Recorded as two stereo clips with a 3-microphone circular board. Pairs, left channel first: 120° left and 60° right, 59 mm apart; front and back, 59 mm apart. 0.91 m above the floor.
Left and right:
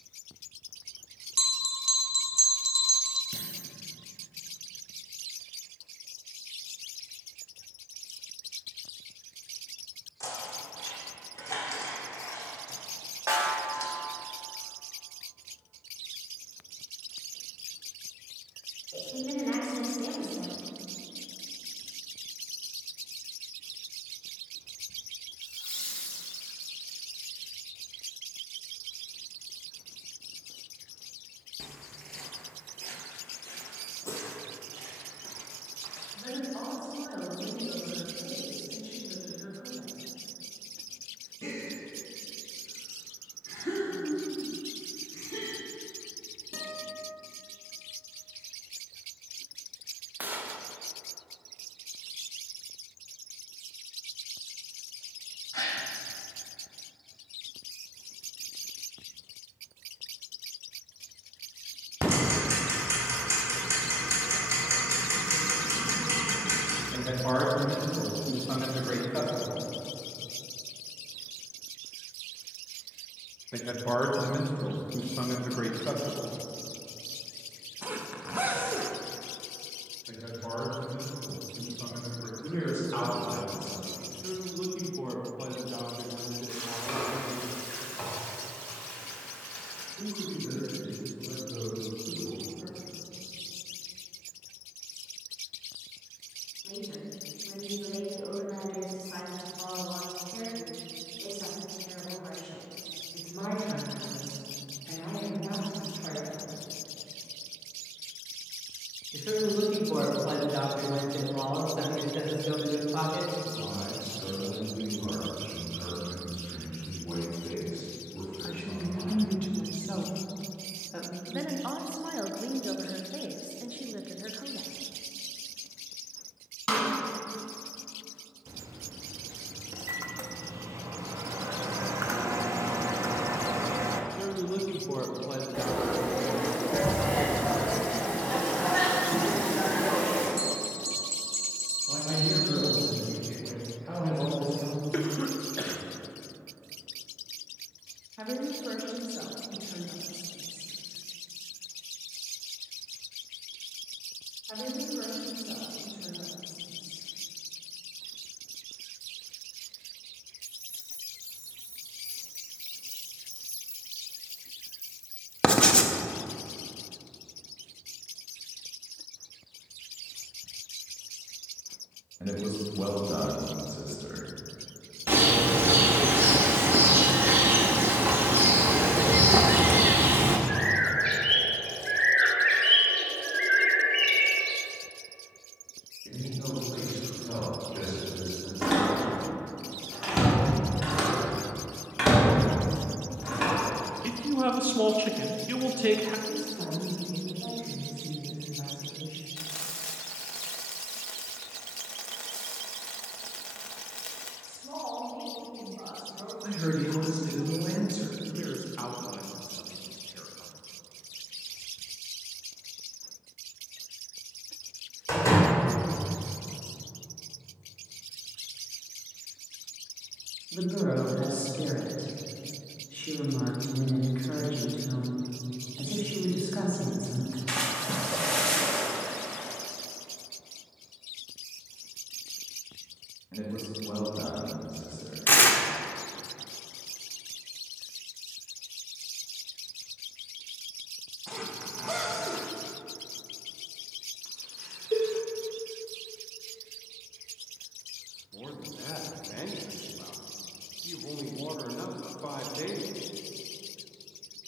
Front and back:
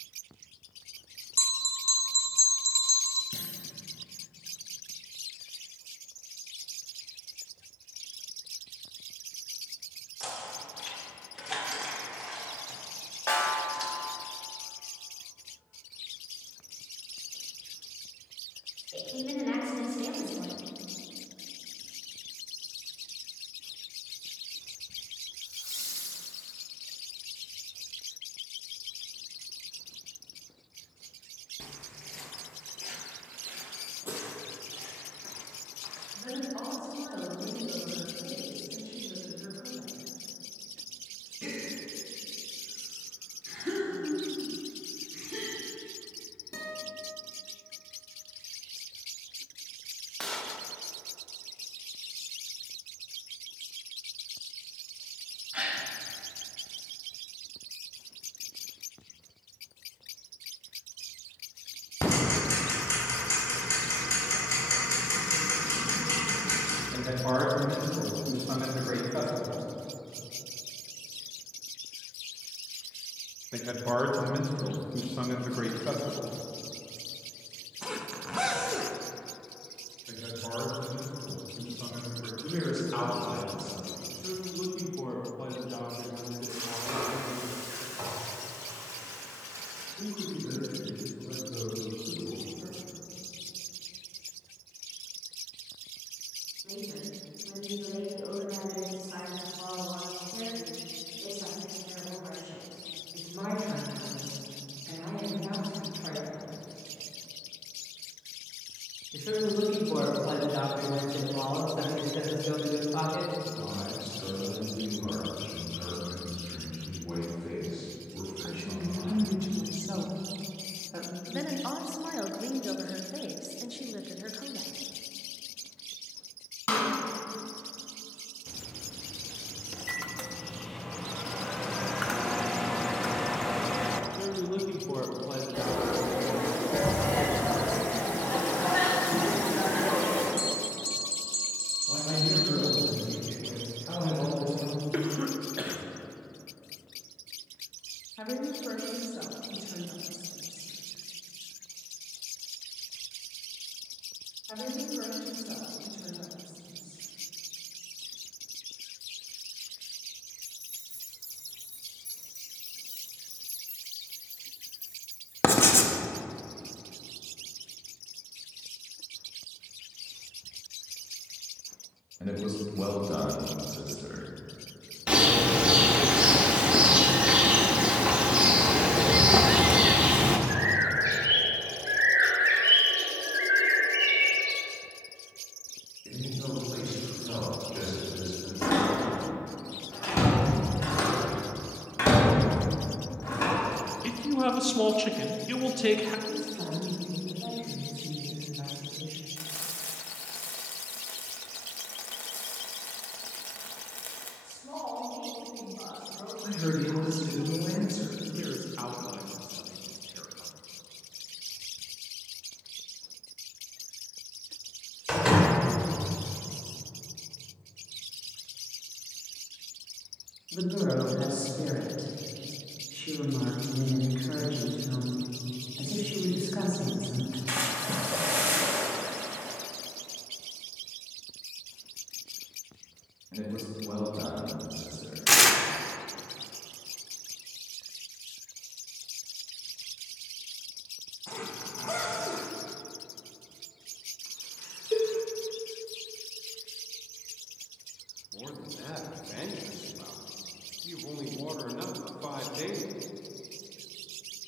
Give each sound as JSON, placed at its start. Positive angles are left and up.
{"t": 1.4, "sound": "a bell", "azimuth_deg": 15, "distance_m": 0.6}
{"t": 3.3, "sound": "a dropped coin", "azimuth_deg": -165, "distance_m": 2.5}
{"t": 10.2, "sound": "knocking", "azimuth_deg": 95, "distance_m": 1.6}
{"t": 13.3, "sound": "a snare drum", "azimuth_deg": -35, "distance_m": 1.4}
{"t": 18.9, "sound": "a woman speaking", "azimuth_deg": 80, "distance_m": 2.5}
{"t": 25.4, "sound": "laughter", "azimuth_deg": -170, "distance_m": 1.2}
{"t": 31.6, "sound": "footsteps", "azimuth_deg": 10, "distance_m": 0.9}
{"t": 36.1, "sound": "a woman speaking", "azimuth_deg": 165, "distance_m": 3.0}
{"t": 41.4, "sound": "a gasp", "azimuth_deg": 110, "distance_m": 1.9}
{"t": 46.5, "sound": "a guitar", "azimuth_deg": -10, "distance_m": 1.6}
{"t": 50.2, "sound": "a gunshot", "azimuth_deg": -75, "distance_m": 0.5}
{"t": 55.5, "sound": "a gasp", "azimuth_deg": 115, "distance_m": 0.7}
{"t": 62.0, "sound": "ticking", "azimuth_deg": -20, "distance_m": 2.0}
{"t": 66.9, "sound": "a man speaking", "azimuth_deg": -175, "distance_m": 1.4}
{"t": 73.5, "sound": "a man speaking", "azimuth_deg": 130, "distance_m": 0.9}
{"t": 77.8, "sound": "a zipper", "azimuth_deg": -105, "distance_m": 0.6}
{"t": 80.1, "sound": "a man speaking", "azimuth_deg": 75, "distance_m": 2.0}
{"t": 82.4, "sound": "a man speaking", "azimuth_deg": 85, "distance_m": 2.5}
{"t": 84.1, "sound": "a man speaking", "azimuth_deg": 10, "distance_m": 1.1}
{"t": 86.5, "sound": "frying", "azimuth_deg": -175, "distance_m": 1.8}
{"t": 90.0, "sound": "a man speaking", "azimuth_deg": -175, "distance_m": 2.5}
{"t": 96.6, "sound": "a woman speaking", "azimuth_deg": -165, "distance_m": 3.0}
{"t": 103.1, "sound": "a woman speaking", "azimuth_deg": 135, "distance_m": 1.9}
{"t": 109.1, "sound": "a man speaking", "azimuth_deg": 5, "distance_m": 1.5}
{"t": 113.4, "sound": "a man speaking", "azimuth_deg": 80, "distance_m": 2.5}
{"t": 118.4, "sound": "a woman speaking", "azimuth_deg": -175, "distance_m": 1.1}
{"t": 121.3, "sound": "a woman speaking", "azimuth_deg": -100, "distance_m": 0.6}
{"t": 126.7, "sound": "a snare drum", "azimuth_deg": 40, "distance_m": 2.0}
{"t": 128.5, "sound": "a microwave", "azimuth_deg": -85, "distance_m": 0.5}
{"t": 134.0, "sound": "a man speaking", "azimuth_deg": 60, "distance_m": 0.6}
{"t": 135.5, "sound": "frying", "azimuth_deg": 55, "distance_m": 2.0}
{"t": 140.4, "sound": "a bell", "azimuth_deg": -55, "distance_m": 1.1}
{"t": 141.9, "sound": "a man speaking", "azimuth_deg": 25, "distance_m": 1.4}
{"t": 144.9, "sound": "a cough", "azimuth_deg": 150, "distance_m": 0.8}
{"t": 148.2, "sound": "a woman speaking", "azimuth_deg": -10, "distance_m": 1.3}
{"t": 154.5, "sound": "a woman speaking", "azimuth_deg": 60, "distance_m": 2.5}
{"t": 160.4, "sound": "keys jangling", "azimuth_deg": 85, "distance_m": 2.0}
{"t": 165.4, "sound": "writing", "azimuth_deg": 45, "distance_m": 0.5}
{"t": 172.2, "sound": "a man speaking", "azimuth_deg": -110, "distance_m": 1.0}
{"t": 175.1, "sound": "a bird", "azimuth_deg": -110, "distance_m": 0.7}
{"t": 180.5, "sound": "a bird", "azimuth_deg": -170, "distance_m": 1.0}
{"t": 186.1, "sound": "a man speaking", "azimuth_deg": 90, "distance_m": 2.0}
{"t": 188.6, "sound": "a door slam", "azimuth_deg": 20, "distance_m": 1.8}
{"t": 194.0, "sound": "a man speaking", "azimuth_deg": -85, "distance_m": 0.6}
{"t": 196.3, "sound": "a woman speaking", "azimuth_deg": 120, "distance_m": 2.0}
{"t": 199.4, "sound": "frying", "azimuth_deg": 50, "distance_m": 0.7}
{"t": 204.4, "sound": "a woman speaking", "azimuth_deg": -30, "distance_m": 1.5}
{"t": 206.4, "sound": "a man speaking", "azimuth_deg": 5, "distance_m": 1.4}
{"t": 208.2, "sound": "a man speaking", "azimuth_deg": 155, "distance_m": 0.7}
{"t": 215.1, "sound": "a door slam", "azimuth_deg": 105, "distance_m": 2.5}
{"t": 220.5, "sound": "a woman speaking", "azimuth_deg": 60, "distance_m": 1.4}
{"t": 227.5, "sound": "a splash", "azimuth_deg": -170, "distance_m": 1.2}
{"t": 233.3, "sound": "a man speaking", "azimuth_deg": 155, "distance_m": 1.4}
{"t": 235.3, "sound": "tearing paper", "azimuth_deg": 90, "distance_m": 0.6}
{"t": 241.3, "sound": "a zipper", "azimuth_deg": 30, "distance_m": 0.8}
{"t": 244.9, "sound": "a cowbell", "azimuth_deg": 95, "distance_m": 1.2}
{"t": 248.3, "sound": "a man speaking", "azimuth_deg": 110, "distance_m": 0.8}